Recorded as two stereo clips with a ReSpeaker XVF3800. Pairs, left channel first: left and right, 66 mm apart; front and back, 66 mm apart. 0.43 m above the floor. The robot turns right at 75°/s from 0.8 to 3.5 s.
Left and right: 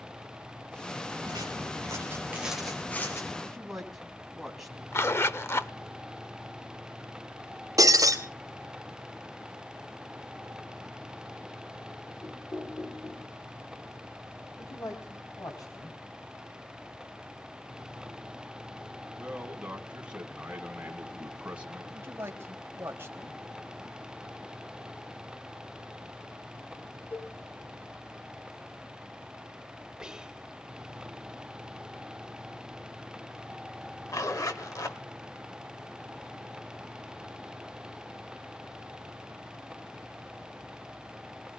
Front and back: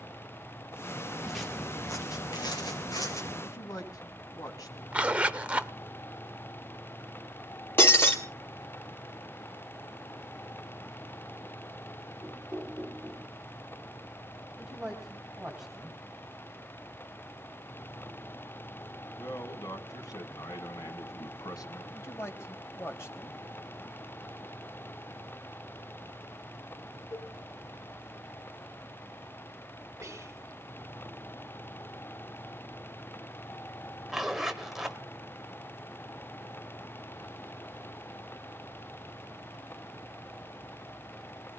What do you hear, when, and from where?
1.2 s footsteps: 95° right, 2.5 m; by 3.3 s 50° left, 5 m
3.4 s a man speaking: 10° right, 4 m; by 4.8 s 5° right, 4 m
4.9 s a zipper: 115° left, 0.7 m
7.8 s breaking glass: 55° right, 2.5 m
12.2 s knocking: 95° left, 6.5 m
14.6 s a man speaking: 95° left, 3 m
19.2 s a man speaking: 20° right, 3 m
21.9 s a man speaking: 40° right, 2.5 m
27.1 s a cowbell: 35° left, 2.5 m
30.0 s whispering: 165° right, 1.4 m
34.1 s a zipper: 95° left, 1.2 m